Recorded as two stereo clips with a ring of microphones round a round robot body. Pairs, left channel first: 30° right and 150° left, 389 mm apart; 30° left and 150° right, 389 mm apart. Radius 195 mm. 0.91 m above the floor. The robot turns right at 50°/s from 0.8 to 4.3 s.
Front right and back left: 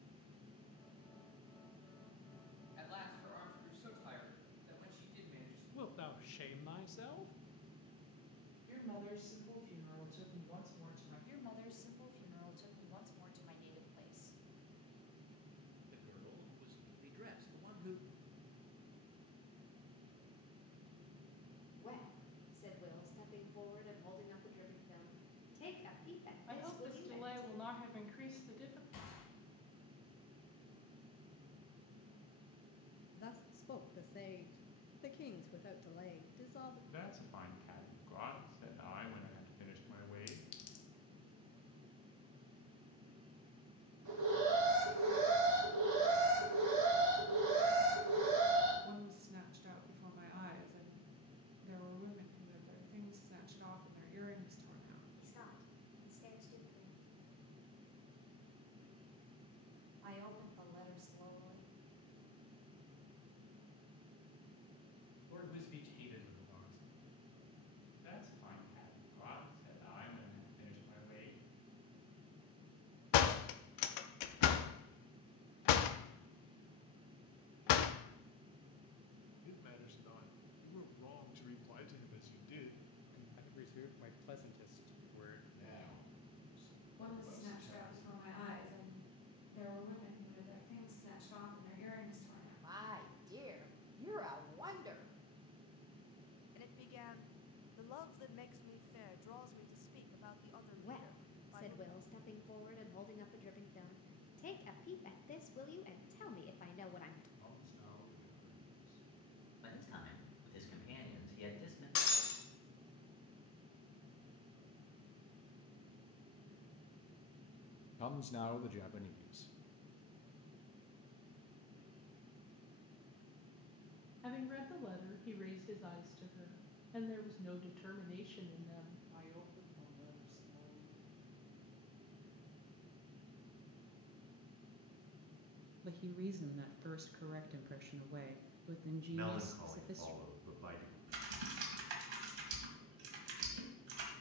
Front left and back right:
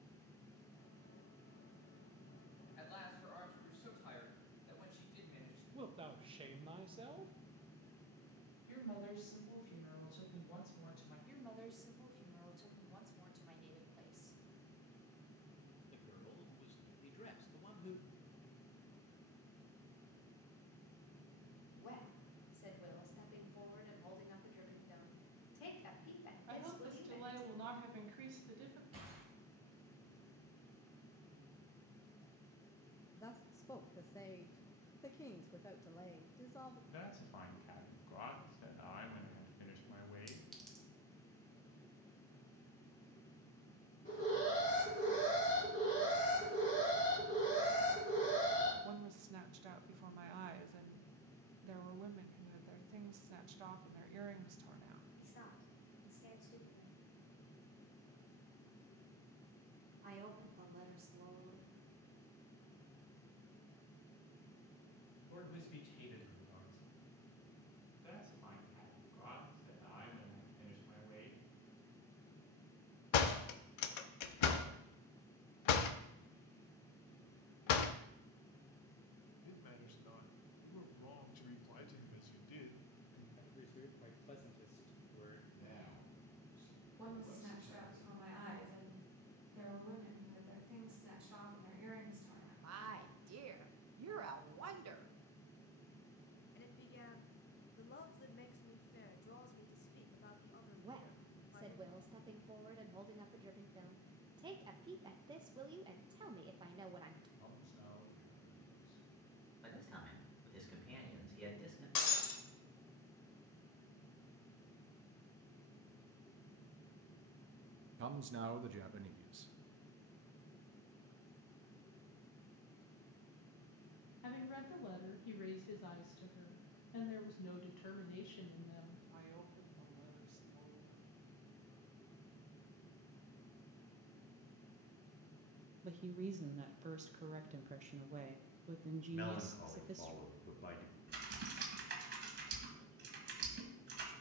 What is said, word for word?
At last, her arms grew so tired that when she did manage to... Wilt thou shame thyself? Your mother's simple funeral took me once more to my... Your mother's simple funeral took me once more to my native place. The girl was neatly dressed, the one who... Well, said Will, stepping forward and holding up the dripping film. Take a peep at this. I hope this delay will not have increased the difficulty. Thus spoke the sage. The kings without delay dissolved. That's a fine cat you've got, said I when I had finished my wade. One was snatched out before my eyes, and there were women who had their things snatched off and their earrings torn out. He stopped and stared stupidly. I opened the letter slowly. Lord Wisbeach hated little dogs. That's a fine cat you've got, said I when I had finished my wade. It matters not. You were wrong to reply to him as you did. I have reserved my pleasantest word now. One was snatched out before my eyes, and there were women who had their things snatched off and their earrings torn out. My dear, you're a wonder. And it began, the love that makes me fair draws me to speak about the other well, matter. Well, said Will, stepping forward and holding up the dripping film. Take a peep at this, will you, and tell me if I know what I'm... Help us now hear the news. By this time, with his companions, he had disconnected... Comes now the Japanese. Having read the letter, he raised his eyes to her, and there was no determination in them. I opened the letter slowly. But he reasoned that first correct impression away with ingenious sophistication. Melancholy followed, but by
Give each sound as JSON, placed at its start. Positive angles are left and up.
{"t": 2.8, "sound": "a man speaking", "azimuth_deg": 10, "distance_m": 5.0}
{"t": 5.7, "sound": "a man speaking", "azimuth_deg": -75, "distance_m": 0.8}
{"t": 8.7, "sound": "a woman speaking", "azimuth_deg": 65, "distance_m": 2.5}
{"t": 11.3, "sound": "a woman speaking", "azimuth_deg": -60, "distance_m": 1.7}
{"t": 15.9, "sound": "a man speaking", "azimuth_deg": 95, "distance_m": 1.0}
{"t": 21.8, "sound": "a woman speaking", "azimuth_deg": 45, "distance_m": 2.5}
{"t": 26.5, "sound": "a woman speaking", "azimuth_deg": -120, "distance_m": 2.5}
{"t": 28.9, "sound": "a gunshot", "azimuth_deg": -75, "distance_m": 6.5}
{"t": 33.1, "sound": "a woman speaking", "azimuth_deg": -40, "distance_m": 0.6}
{"t": 36.9, "sound": "a man speaking", "azimuth_deg": 10, "distance_m": 1.1}
{"t": 40.3, "sound": "a clink", "azimuth_deg": -60, "distance_m": 1.3}
{"t": 44.0, "sound": "an alarm", "azimuth_deg": 100, "distance_m": 3.0}
{"t": 48.8, "sound": "a woman speaking", "azimuth_deg": -145, "distance_m": 1.0}
{"t": 55.2, "sound": "a woman speaking", "azimuth_deg": -30, "distance_m": 3.5}
{"t": 60.0, "sound": "a woman speaking", "azimuth_deg": 140, "distance_m": 2.5}
{"t": 65.3, "sound": "a man speaking", "azimuth_deg": 5, "distance_m": 3.5}
{"t": 68.0, "sound": "a man speaking", "azimuth_deg": -50, "distance_m": 6.0}
{"t": 73.1, "sound": "a door slam", "azimuth_deg": 5, "distance_m": 0.9}
{"t": 79.5, "sound": "a man speaking", "azimuth_deg": 5, "distance_m": 1.2}
{"t": 83.4, "sound": "a man speaking", "azimuth_deg": -35, "distance_m": 0.6}
{"t": 85.5, "sound": "a man speaking", "azimuth_deg": -40, "distance_m": 5.0}
{"t": 87.0, "sound": "a woman speaking", "azimuth_deg": -60, "distance_m": 5.0}
{"t": 92.6, "sound": "a woman speaking", "azimuth_deg": -135, "distance_m": 0.9}
{"t": 96.5, "sound": "a woman speaking", "azimuth_deg": -30, "distance_m": 0.7}
{"t": 100.8, "sound": "a woman speaking", "azimuth_deg": -80, "distance_m": 0.7}
{"t": 107.4, "sound": "a man speaking", "azimuth_deg": 40, "distance_m": 2.0}
{"t": 109.6, "sound": "a man speaking", "azimuth_deg": -60, "distance_m": 3.5}
{"t": 112.0, "sound": "breaking glass", "azimuth_deg": 30, "distance_m": 1.8}
{"t": 118.0, "sound": "a man speaking", "azimuth_deg": -100, "distance_m": 0.6}
{"t": 124.2, "sound": "a woman speaking", "azimuth_deg": 60, "distance_m": 1.1}
{"t": 129.1, "sound": "a woman speaking", "azimuth_deg": -135, "distance_m": 1.6}
{"t": 135.8, "sound": "a woman speaking", "azimuth_deg": 165, "distance_m": 0.6}
{"t": 139.1, "sound": "a man speaking", "azimuth_deg": 100, "distance_m": 1.8}
{"t": 141.1, "sound": "typing on a keyboard", "azimuth_deg": 145, "distance_m": 1.9}